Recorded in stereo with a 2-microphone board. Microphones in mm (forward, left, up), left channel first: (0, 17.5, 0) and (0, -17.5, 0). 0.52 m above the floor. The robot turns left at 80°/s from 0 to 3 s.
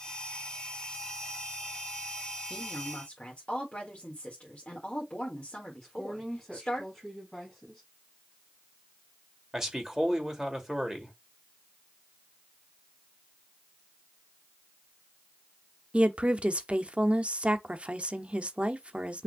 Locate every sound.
2.5 s a woman speaking: 165° left, 1.8 m; by 6.8 s 125° left, 1.8 m
5.8 s a woman speaking: 10° left (ahead or behind), 3 m
9.5 s a man speaking: 10° right (ahead or behind), 2 m
15.9 s a woman speaking: 35° right (ahead or behind), 0.8 m